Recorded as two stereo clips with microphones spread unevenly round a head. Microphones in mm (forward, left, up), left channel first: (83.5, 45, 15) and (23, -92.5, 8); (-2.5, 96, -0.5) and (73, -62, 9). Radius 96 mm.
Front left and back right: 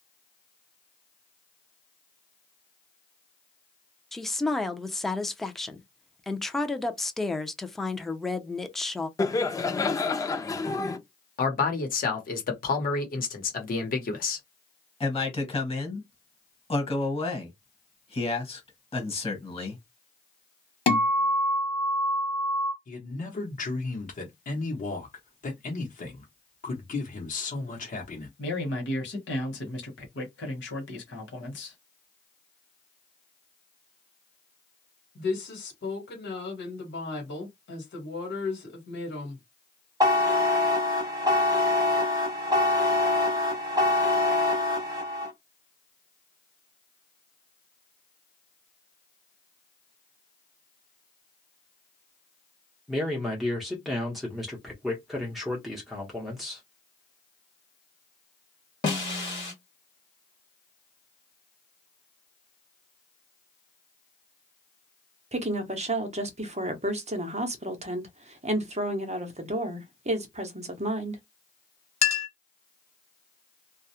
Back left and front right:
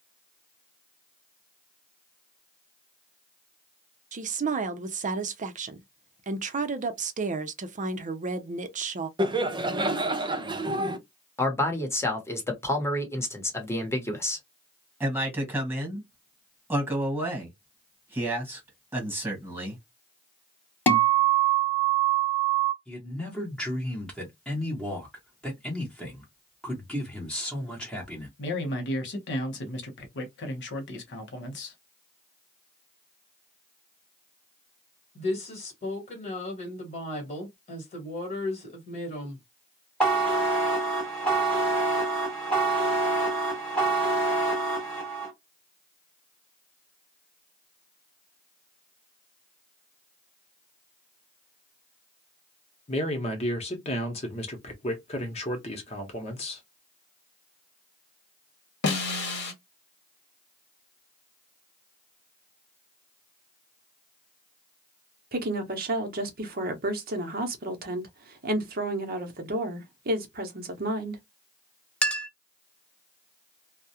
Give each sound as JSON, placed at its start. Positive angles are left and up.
{"t": 4.1, "sound": "a woman speaking", "azimuth_deg": -25, "distance_m": 0.5}
{"t": 9.2, "sound": "laughter", "azimuth_deg": 0, "distance_m": 0.6}
{"t": 11.4, "sound": "a man speaking", "azimuth_deg": 40, "distance_m": 1.0}
{"t": 15.0, "sound": "a man speaking", "azimuth_deg": 15, "distance_m": 1.4}
{"t": 20.9, "sound": "a guitar", "azimuth_deg": 35, "distance_m": 1.6}
{"t": 22.9, "sound": "a man speaking", "azimuth_deg": 30, "distance_m": 1.0}
{"t": 28.4, "sound": "a man speaking", "azimuth_deg": 95, "distance_m": 1.1}
{"t": 35.1, "sound": "a woman speaking", "azimuth_deg": 65, "distance_m": 1.2}
{"t": 40.0, "sound": "a buzzer", "azimuth_deg": -155, "distance_m": 1.0}
{"t": 52.9, "sound": "a man speaking", "azimuth_deg": 160, "distance_m": 0.7}
{"t": 58.8, "sound": "a snare drum", "azimuth_deg": 130, "distance_m": 0.9}
{"t": 65.3, "sound": "a woman speaking", "azimuth_deg": -90, "distance_m": 0.7}
{"t": 72.0, "sound": "a clink", "azimuth_deg": 30, "distance_m": 1.0}